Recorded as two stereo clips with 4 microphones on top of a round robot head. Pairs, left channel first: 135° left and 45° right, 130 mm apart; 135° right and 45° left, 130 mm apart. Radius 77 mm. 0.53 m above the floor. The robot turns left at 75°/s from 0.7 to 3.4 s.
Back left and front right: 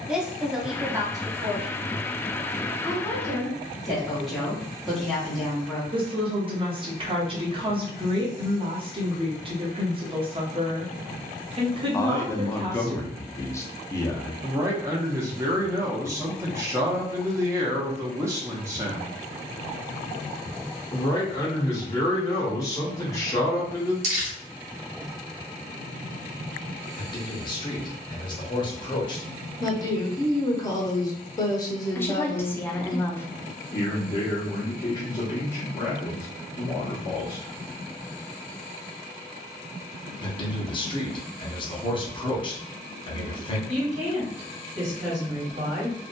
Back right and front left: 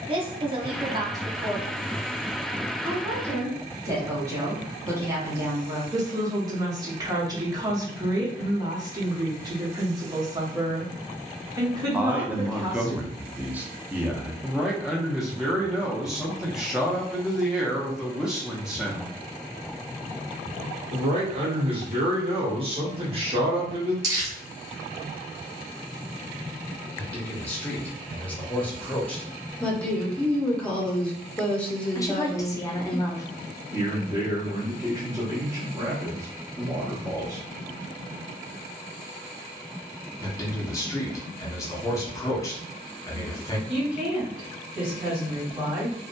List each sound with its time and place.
0.1 s a woman speaking: 35° left, 0.9 m; by 1.9 s 55° right, 0.9 m
2.8 s a woman speaking: 90° left, 1.1 m; by 5.8 s 45° left, 1.1 m
5.9 s a woman speaking: 10° right, 1.0 m
11.9 s a man speaking: 105° left, 0.6 m
14.4 s a man speaking: 35° right, 0.7 m
20.9 s a man speaking: 75° left, 1.4 m
24.0 s crumpling: 15° right, 1.3 m
27.0 s a man speaking: 155° left, 0.8 m
29.6 s a woman speaking: 155° left, 0.9 m
31.9 s a woman speaking: 165° right, 0.7 m
33.7 s a man speaking: 90° left, 1.0 m
40.2 s a man speaking: 170° left, 1.0 m
43.7 s a woman speaking: 20° right, 1.7 m